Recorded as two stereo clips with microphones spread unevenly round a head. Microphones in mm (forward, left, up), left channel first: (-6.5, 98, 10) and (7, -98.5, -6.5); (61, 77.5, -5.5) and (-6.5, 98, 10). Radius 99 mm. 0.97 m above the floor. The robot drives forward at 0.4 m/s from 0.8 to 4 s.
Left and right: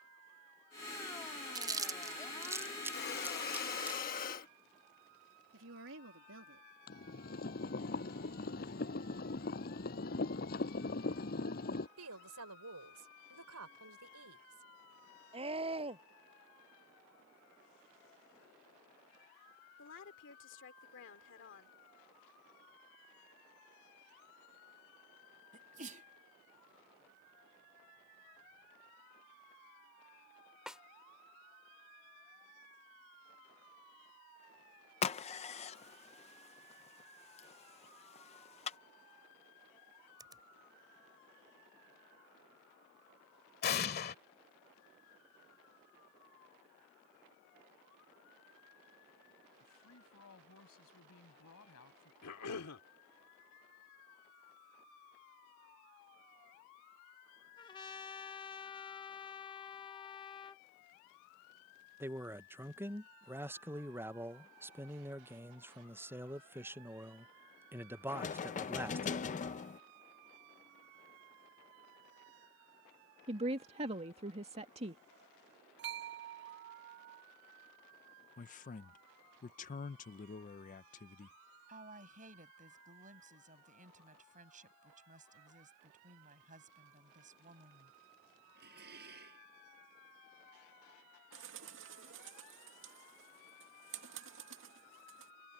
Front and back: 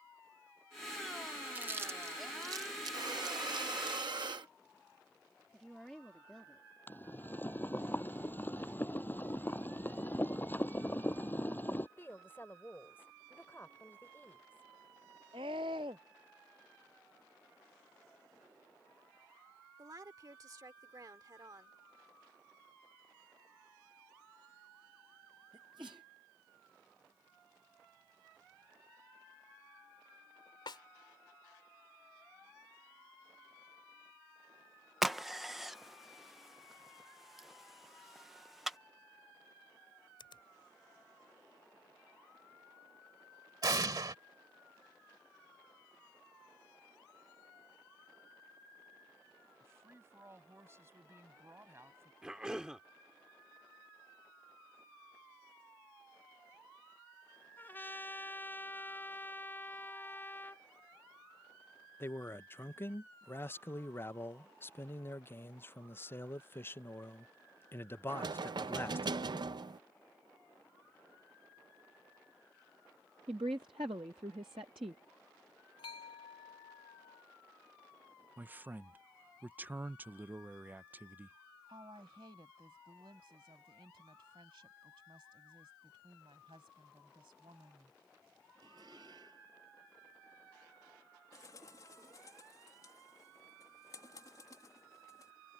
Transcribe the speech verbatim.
If you are able to build it. Feel the cellar walls. Look up under the eaves. Oh! The lad appeared to strike the ground head-on. Free-for-all horses were being brought out for... They were a drunken, rascally rabble, spending their gains from the sale of fish and oil in a debauch that would last. He breathed heavily through his set teeth. My friend, return to literary activity. How I hated these glimpses of the intimate friendship which must exist between my husband and this woman.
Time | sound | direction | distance
1.6 | chewing | 120° right | ?
2.9 | breathing | 135° left | ?
5.5 | a woman speaking | 105° right | ?
6.9 | boiling | 50° left | ?
12.0 | a woman speaking | 95° right | ?
15.3 | a scream | 150° right | ?
19.8 | a woman speaking | 125° left | ?
25.5 | a sneeze | 140° right | ?
30.7 | a snare drum | 5° left | ?
35.0 | a crack | 60° left | ?
40.2 | a finger snap | 15° right | ?
43.6 | an explosion | 135° left | ?
49.6 | a woman speaking | 110° left | ?
52.2 | a cough | 85° left | ?
57.6 | a trumpet | 25° left | ?
62.0 | a man speaking | 15° right | ?
68.1 | knocking | 145° left | ?
73.3 | a woman speaking | 145° right | ?
75.8 | a bell | 50° right | ?
78.4 | a man speaking | 95° left | ?
81.7 | a woman speaking | 140° right | ?
88.5 | dishes clattering | 130° right | ?
91.3 | a bird | 65° right | ?